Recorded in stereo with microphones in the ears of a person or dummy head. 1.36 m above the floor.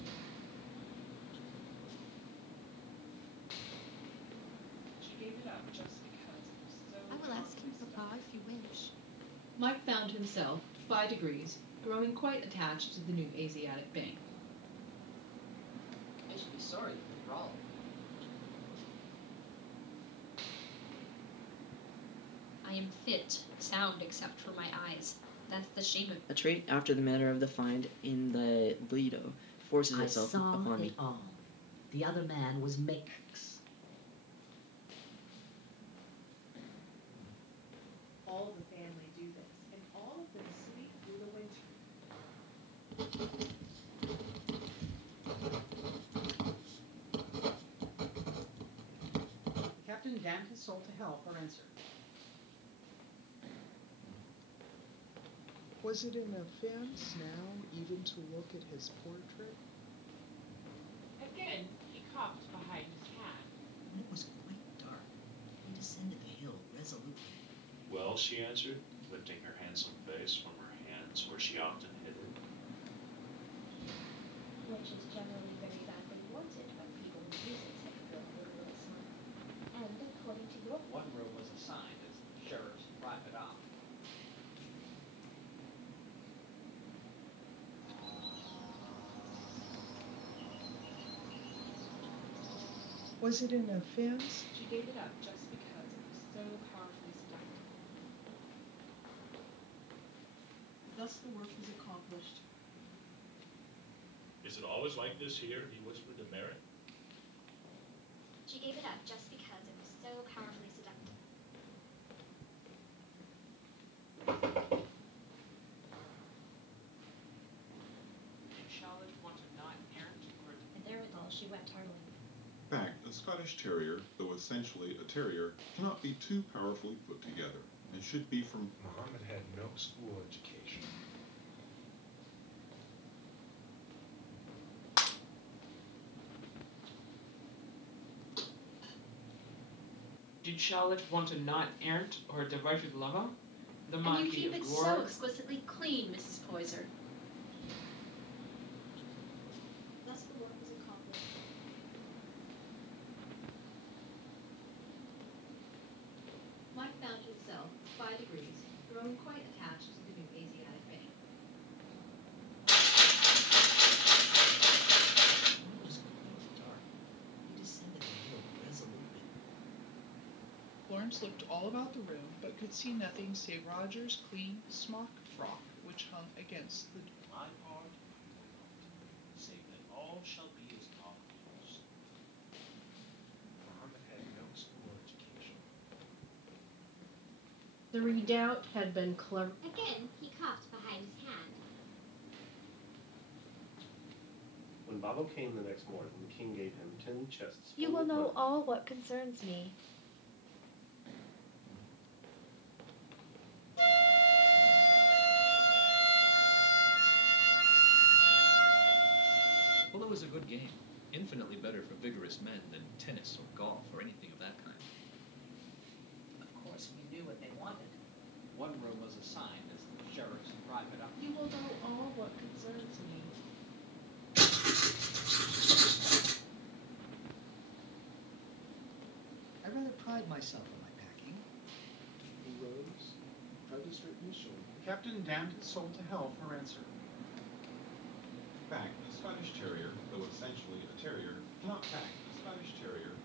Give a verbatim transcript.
I will ask him, Papa, if you wish. Mike found himself, by degrees, growing quite attached to the New Asiatic Bank. I should be sorry for the brawl. I am fit, sound except for my eyes. That's the shame of a trait after the manner of the find in the Lido forces I itself saw upon it me. All. The other man was Matrix. All the family do this, and all of them sleep through the winter. The captain damned his soul to hell for answer. Was it an offense now even to look at his portrait? Again, he coughed behind his hand. When it was quite dark, he descended the hill resolutely. Well, she answered, lifting her handsome face from her hands where she often hid it. Which is generally very badly wanted by people who use it, said the girl with a little smile. And according to your... One room was assigned as the sheriff's private eye. Was it an offense? She gave it up just because it was so powerfully seductive. Thus the work was accomplished. Is it always like this here? He whispered to Merritt. She gave it up just because it was so powerfully seductive. And Charlotte wanted knight-errant or... And therewithal she wept heartily. In fact, a Scottish Terrier, though essentially a terrier, cannot be too powerfully put together, and should be from... Muhammad had no school education. Did Charlotte want a knight-errant or a devoted lover? The and you keep it glory? So exquisitely clean, Missus Poyser. Thus the work was accomplished. Mike found himself, by degrees, growing quite attached to the New Asiatic Bank. When it was quite dark, he descended the hill resolutely. Florence looked all about the room, but could see nothing save Roger's clean smock frock, which hung against the door. For my part, I know not, save that all shall be as God wills. Muhammad had no school education. The redoubt had been clever. Again, he coughed behind his hand. When Babbo came the next morning, the king gave him ten chests. You will know money. All what concerns me. Polo is a good game, infinitely better for vigorous men than tennis or golf or anything of that kind. Of course, we knew what they wanted. One room was assigned as the sheriff's private eye. You will know all what concerns me. I rather pride myself on my packing. He rose, tried to straighten his shoulder. The captain damned his soul to hell for answer. In fact, a Scottish Terrier, though essentially a terrier, cannot fact a Scottish Terrier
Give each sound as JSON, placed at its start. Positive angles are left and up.
{"t": 5.0, "sound": "a woman speaking", "side_deg": 0, "distance_m": 5.5}
{"t": 7.1, "sound": "a woman speaking", "side_deg": 70, "distance_m": 0.8}
{"t": 9.6, "sound": "a woman speaking", "side_deg": -50, "distance_m": 2.5}
{"t": 16.3, "sound": "a man speaking", "side_deg": 30, "distance_m": 3.0}
{"t": 22.6, "sound": "a woman speaking", "side_deg": 80, "distance_m": 1.1}
{"t": 26.3, "sound": "a man speaking", "side_deg": 40, "distance_m": 0.6}
{"t": 29.9, "sound": "a man speaking", "side_deg": 60, "distance_m": 0.9}
{"t": 33.1, "sound": "whispering", "side_deg": 45, "distance_m": 0.9}
{"t": 38.3, "sound": "a woman speaking", "side_deg": 45, "distance_m": 1.7}
{"t": 42.9, "sound": "writing", "side_deg": -70, "distance_m": 1.5}
{"t": 49.8, "sound": "a man speaking", "side_deg": -40, "distance_m": 1.6}
{"t": 55.8, "sound": "a woman speaking", "side_deg": 20, "distance_m": 0.5}
{"t": 61.2, "sound": "a woman speaking", "side_deg": -5, "distance_m": 3.5}
{"t": 63.9, "sound": "a man speaking", "side_deg": 65, "distance_m": 1.6}
{"t": 67.9, "sound": "a man speaking", "side_deg": -40, "distance_m": 4.5}
{"t": 74.7, "sound": "a woman speaking", "side_deg": 5, "distance_m": 6.0}
{"t": 80.9, "sound": "a man speaking", "side_deg": 5, "distance_m": 4.5}
{"t": 87.8, "sound": "a bird", "side_deg": 15, "distance_m": 5.0}
{"t": 93.2, "sound": "a woman speaking", "side_deg": -50, "distance_m": 0.8}
{"t": 94.5, "sound": "a woman speaking", "side_deg": -20, "distance_m": 4.0}
{"t": 101.0, "sound": "a woman speaking", "side_deg": 10, "distance_m": 5.5}
{"t": 104.4, "sound": "a man speaking", "side_deg": -35, "distance_m": 3.5}
{"t": 108.5, "sound": "a woman speaking", "side_deg": 0, "distance_m": 3.5}
{"t": 114.3, "sound": "knocking", "side_deg": -40, "distance_m": 4.5}
{"t": 118.5, "sound": "a woman speaking", "side_deg": 0, "distance_m": 5.5}
{"t": 120.7, "sound": "a woman speaking", "side_deg": -25, "distance_m": 4.5}
{"t": 122.7, "sound": "a man speaking", "side_deg": 60, "distance_m": 1.1}
{"t": 128.8, "sound": "a man speaking", "side_deg": -5, "distance_m": 3.0}
{"t": 135.0, "sound": "breaking glass", "side_deg": 60, "distance_m": 1.3}
{"t": 138.4, "sound": "a thud", "side_deg": 15, "distance_m": 5.5}
{"t": 140.4, "sound": "a woman speaking", "side_deg": 45, "distance_m": 1.9}
{"t": 144.0, "sound": "a woman speaking", "side_deg": 5, "distance_m": 4.5}
{"t": 150.1, "sound": "a woman speaking", "side_deg": 40, "distance_m": 1.7}
{"t": 156.7, "sound": "a woman speaking", "side_deg": 20, "distance_m": 3.5}
{"t": 162.7, "sound": "a rattle", "side_deg": 25, "distance_m": 2.0}
{"t": 165.6, "sound": "a man speaking", "side_deg": -25, "distance_m": 4.5}
{"t": 170.9, "sound": "a woman speaking", "side_deg": 40, "distance_m": 0.7}
{"t": 177.2, "sound": "a man speaking", "side_deg": -5, "distance_m": 4.0}
{"t": 183.6, "sound": "a man speaking", "side_deg": 20, "distance_m": 3.0}
{"t": 187.9, "sound": "a woman speaking", "side_deg": -20, "distance_m": 1.0}
{"t": 189.6, "sound": "a woman speaking", "side_deg": -80, "distance_m": 2.5}
{"t": 194.9, "sound": "a man speaking", "side_deg": 5, "distance_m": 5.5}
{"t": 197.8, "sound": "a woman speaking", "side_deg": 15, "distance_m": 0.7}
{"t": 203.8, "sound": "a flute", "side_deg": 55, "distance_m": 1.2}
{"t": 209.9, "sound": "a man speaking", "side_deg": 65, "distance_m": 1.0}
{"t": 216.4, "sound": "a woman speaking", "side_deg": 5, "distance_m": 4.0}
{"t": 218.5, "sound": "a man speaking", "side_deg": -25, "distance_m": 2.0}
{"t": 221.2, "sound": "a woman speaking", "side_deg": -35, "distance_m": 2.0}
{"t": 224.3, "sound": "writing", "side_deg": -60, "distance_m": 2.0}
{"t": 229.6, "sound": "a man speaking", "side_deg": -70, "distance_m": 1.4}
{"t": 232.4, "sound": "a man speaking", "side_deg": -20, "distance_m": 1.3}
{"t": 234.8, "sound": "a man speaking", "side_deg": 5, "distance_m": 2.5}
{"t": 238.7, "sound": "a man speaking", "side_deg": -20, "distance_m": 3.5}
{"t": 241.9, "sound": "a man speaking", "side_deg": 10, "distance_m": 4.0}